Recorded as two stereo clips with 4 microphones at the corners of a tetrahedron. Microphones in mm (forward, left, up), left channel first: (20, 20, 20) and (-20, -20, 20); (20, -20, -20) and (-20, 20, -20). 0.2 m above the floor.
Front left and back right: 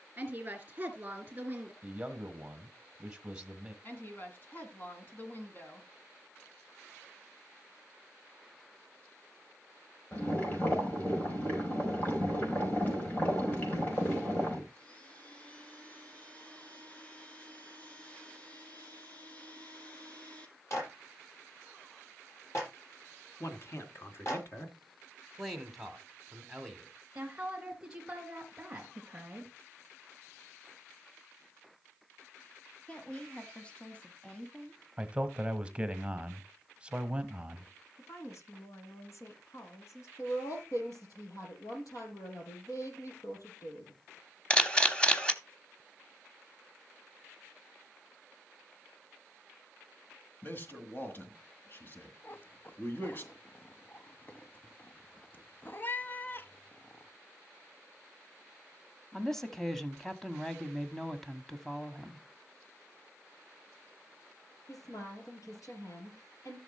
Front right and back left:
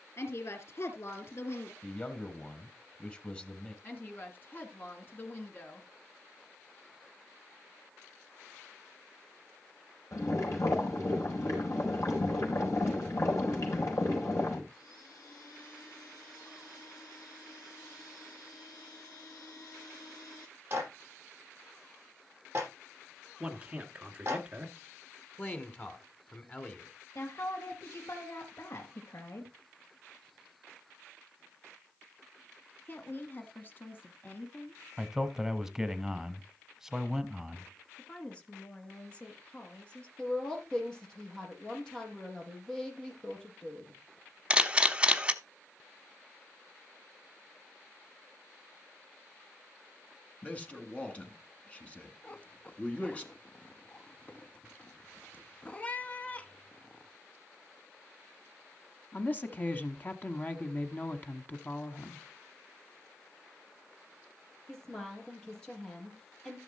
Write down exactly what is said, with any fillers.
And he rushed headlong to the window. The younger one, which was the mink. And he rushed headlong to the window. One can't contradict her. Plain talk from Elliot. Now how on earth did you find out that? He cried. Can't we have first choice of anything? I felt that I was getting on, so I went on. The finest memorial in Saint Paul's is... There were all things that he had at one time or another vaguely thought of doing. Mister Walton, she said, will you ex... On this occasion, Captain Wragge made no attempt to follow him. He smiled and kissed her hand, and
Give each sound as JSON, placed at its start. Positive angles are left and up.
{"t": 0.2, "sound": "a woman speaking", "azimuth_deg": -75, "distance_m": 3.5}
{"t": 1.8, "sound": "a man speaking", "azimuth_deg": -80, "distance_m": 1.7}
{"t": 3.8, "sound": "a woman speaking", "azimuth_deg": 0, "distance_m": 2.5}
{"t": 10.1, "sound": "boiling", "azimuth_deg": -15, "distance_m": 6.0}
{"t": 14.7, "sound": "a blender", "azimuth_deg": -20, "distance_m": 4.5}
{"t": 20.7, "sound": "a clap", "azimuth_deg": 85, "distance_m": 7.0}
{"t": 23.4, "sound": "a man speaking", "azimuth_deg": 70, "distance_m": 2.0}
{"t": 25.4, "sound": "a man speaking", "azimuth_deg": -50, "distance_m": 1.7}
{"t": 27.1, "sound": "a woman speaking", "azimuth_deg": -60, "distance_m": 3.0}
{"t": 32.9, "sound": "a woman speaking", "azimuth_deg": -15, "distance_m": 1.3}
{"t": 35.0, "sound": "a man speaking", "azimuth_deg": -160, "distance_m": 1.0}
{"t": 38.0, "sound": "a woman speaking", "azimuth_deg": 25, "distance_m": 2.5}
{"t": 40.2, "sound": "a woman speaking", "azimuth_deg": 40, "distance_m": 5.0}
{"t": 44.5, "sound": "a camera shutter", "azimuth_deg": 95, "distance_m": 1.0}
{"t": 50.4, "sound": "a man speaking", "azimuth_deg": 10, "distance_m": 2.0}
{"t": 52.2, "sound": "a cat meowing", "azimuth_deg": 10, "distance_m": 0.8}
{"t": 59.1, "sound": "a woman speaking", "azimuth_deg": -35, "distance_m": 1.1}
{"t": 64.7, "sound": "a woman speaking", "azimuth_deg": 35, "distance_m": 5.0}